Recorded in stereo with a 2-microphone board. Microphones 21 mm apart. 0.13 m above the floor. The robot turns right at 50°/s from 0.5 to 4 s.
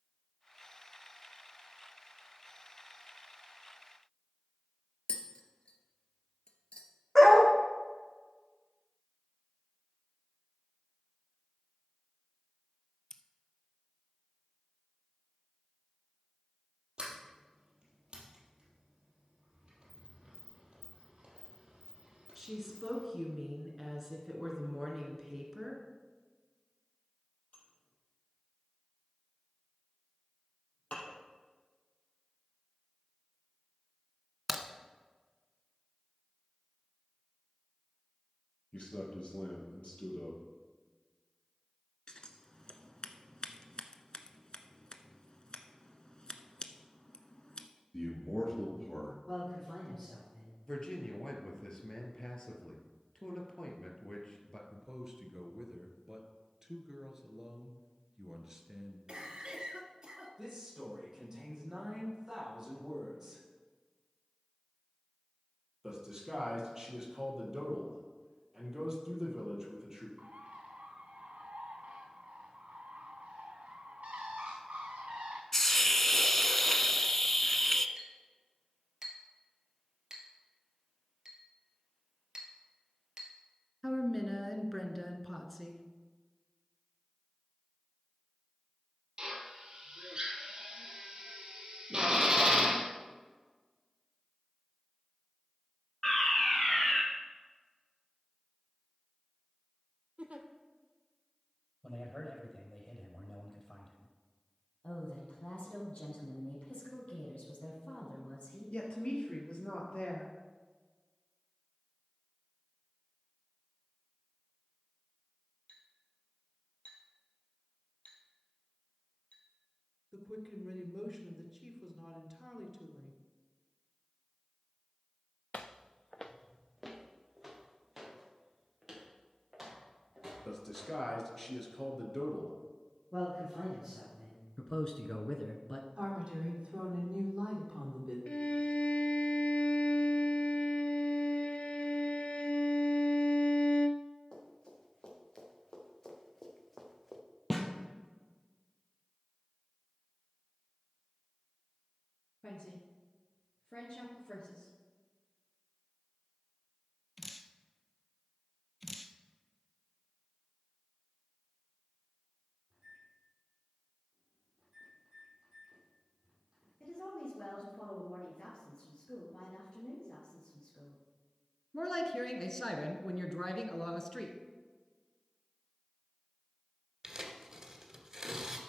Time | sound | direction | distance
5.1 | tapping | 50° left (ahead or behind) | 1.4 m
7.2 | a dog barking | 15° left (ahead or behind) | 3 m
13.1 | scissors | 25° left (ahead or behind) | 0.6 m
17.0 | a sliding door | 40° right (ahead or behind) | 3.5 m
22.4 | a woman speaking | centre (ahead or behind) | 2.0 m
27.5 | dishes clattering | 70° left (ahead or behind) | 3.5 m
34.5 | a crack | 10° right (ahead or behind) | 1.2 m
38.7 | a man speaking | 65° left (ahead or behind) | 4 m
42.1 | scissors | 40° left (ahead or behind) | 0.8 m
47.9 | a man speaking | 30° left (ahead or behind) | 3 m
49.3 | a man speaking | 15° left (ahead or behind) | 5 m
50.7 | a man speaking | 30° left (ahead or behind) | 2 m
54.7 | a man speaking | 20° right (ahead or behind) | 1.8 m
59.1 | a cough | 40° right (ahead or behind) | 2 m
60.4 | a man speaking | 20° right (ahead or behind) | 5 m
65.8 | a man speaking | 20° right (ahead or behind) | 3.5 m
70.2 | a bird | 75° right (ahead or behind) | 2.5 m
75.5 | a hiss | 15° left (ahead or behind) | 0.5 m
78.0 | a clink | 25° right (ahead or behind) | 1.9 m
83.8 | a woman speaking | 5° left (ahead or behind) | 1.5 m
89.2 | a drill | 35° right (ahead or behind) | 1.5 m
96.0 | a fire alarm | 25° left (ahead or behind) | 3 m
100.2 | a giggle | 60° right (ahead or behind) | 1.3 m
101.8 | a man speaking | 25° left (ahead or behind) | 4 m
104.8 | a woman speaking | 75° left (ahead or behind) | 4 m
108.7 | a woman speaking | 50° left (ahead or behind) | 3 m
115.7 | a clink | 65° left (ahead or behind) | 2.5 m
120.1 | a woman speaking | 5° right (ahead or behind) | 1.8 m
125.5 | footsteps | 75° left (ahead or behind) | 0.8 m
130.4 | a man speaking | 15° left (ahead or behind) | 2.5 m
133.1 | a man speaking | 15° right (ahead or behind) | 5.5 m
134.6 | a man speaking | 35° left (ahead or behind) | 1.4 m
136.0 | a woman speaking | 45° right (ahead or behind) | 4.5 m
138.3 | a violin | 60° left (ahead or behind) | 0.5 m
144.3 | running footsteps | 40° left (ahead or behind) | 4 m
147.5 | a snare drum | 10° left (ahead or behind) | 1.7 m
152.4 | a woman speaking | 50° left (ahead or behind) | 2 m
157.2 | dripping | centre (ahead or behind) | 0.8 m
162.7 | a microwave | 40° right (ahead or behind) | 5.5 m
166.8 | a woman speaking | 40° left (ahead or behind) | 2.5 m
171.7 | a woman speaking | 20° left (ahead or behind) | 1.2 m
177.0 | tearing paper | 25° right (ahead or behind) | 1.7 m